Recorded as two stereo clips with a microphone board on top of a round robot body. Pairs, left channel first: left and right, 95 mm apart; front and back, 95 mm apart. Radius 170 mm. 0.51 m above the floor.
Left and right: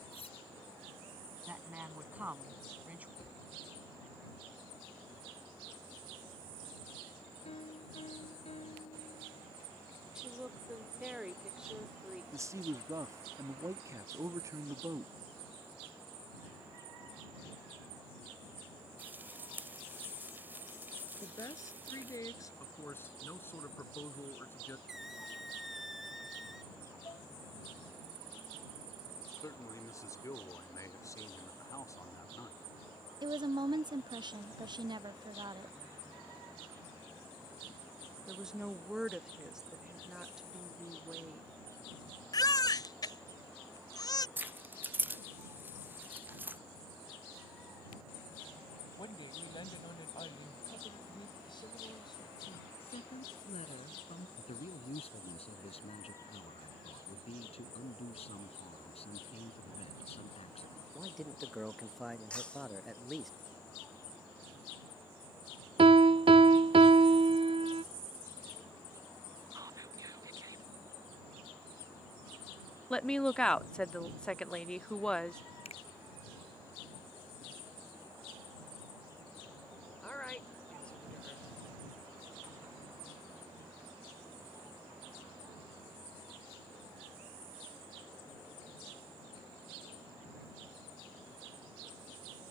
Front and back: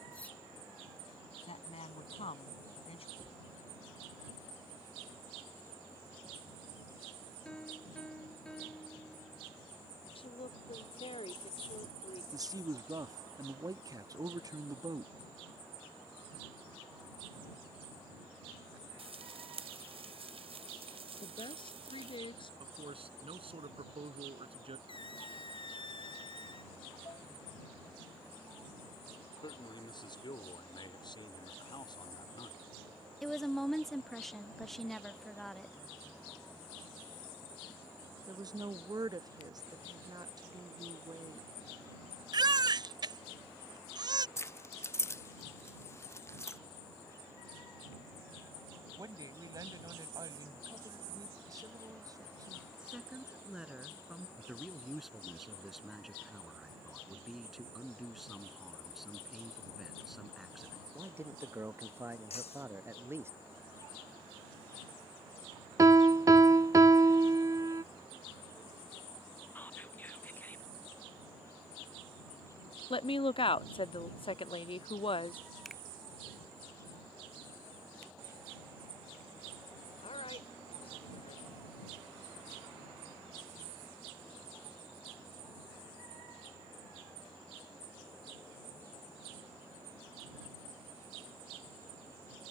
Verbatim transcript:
that man would come eventually. Look for Terry, picture three. The sea was rough, and the Whitecaps overturned the boat. The best three days? Of course, no sort of proposal or suggestion. Certainly Missus Gilroy may have seen him at the house on that night. It was a moment's impression, but she never forgot it. There was no word of his that had not to be weighed. One day we landed on an island covered with civilization. Second letter from... The real usefulness of this magic power, I thought, would be to undo some harm, some painful event, some accident. Why didn't the girl confide in her father, at least? Let me look out, said the second lady, who was... All right.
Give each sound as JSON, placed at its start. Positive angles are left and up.
{"t": 0.1, "sound": "cutlery clinking", "azimuth_deg": 75}
{"t": 1.5, "sound": "a woman speaking", "azimuth_deg": -15}
{"t": 3.2, "sound": "a thud", "azimuth_deg": 135}
{"t": 7.5, "sound": "a piano", "azimuth_deg": 85}
{"t": 10.2, "sound": "a woman speaking", "azimuth_deg": -10}
{"t": 12.3, "sound": "a man speaking", "azimuth_deg": -140}
{"t": 19.0, "sound": "frying", "azimuth_deg": -160}
{"t": 21.2, "sound": "a woman speaking", "azimuth_deg": 35}
{"t": 22.6, "sound": "a man speaking", "azimuth_deg": 160}
{"t": 24.9, "sound": "a squeak", "azimuth_deg": -5}
{"t": 27.1, "sound": "dishes clattering", "azimuth_deg": 50}
{"t": 29.4, "sound": "a man speaking", "azimuth_deg": 35}
{"t": 33.2, "sound": "a woman speaking", "azimuth_deg": -85}
{"t": 38.3, "sound": "a woman speaking", "azimuth_deg": -170}
{"t": 42.3, "sound": "a baby crying", "azimuth_deg": 140}
{"t": 44.4, "sound": "keys jangling", "azimuth_deg": -35}
{"t": 49.0, "sound": "a woman speaking", "azimuth_deg": 130}
{"t": 52.8, "sound": "a woman speaking", "azimuth_deg": 100}
{"t": 54.4, "sound": "a man speaking", "azimuth_deg": 95}
{"t": 61.0, "sound": "a man speaking", "azimuth_deg": 180}
{"t": 62.3, "sound": "breaking glass", "azimuth_deg": 10}
{"t": 65.8, "sound": "a piano", "azimuth_deg": -120}
{"t": 69.5, "sound": "whispering", "azimuth_deg": -60}
{"t": 72.9, "sound": "a woman speaking", "azimuth_deg": 10}
{"t": 75.7, "sound": "a finger snap", "azimuth_deg": 90}
{"t": 80.0, "sound": "a woman speaking", "azimuth_deg": 10}